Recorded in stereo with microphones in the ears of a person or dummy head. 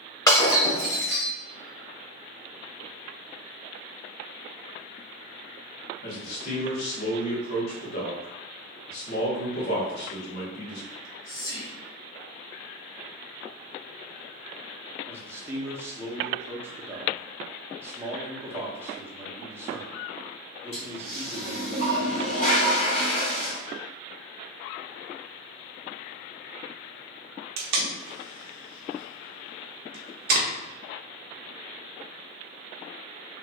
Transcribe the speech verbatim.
As the steamer slowly approached the dock, a small group of officers might be dis- See. As the steamer slowly approached the dock, a small group of officers might be discerned, looking as eagerly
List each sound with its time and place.
0.3 s breaking glass: 20° left (ahead or behind), 1.3 m
6.0 s a man speaking: 55° left (ahead or behind), 1.3 m
10.9 s whispering: 20° left (ahead or behind), 1.7 m
15.1 s a man speaking: 15° right (ahead or behind), 0.7 m
20.7 s a toilet flushing: 40° left (ahead or behind), 1.4 m
27.6 s tape being pulled: 55° right (ahead or behind), 0.6 m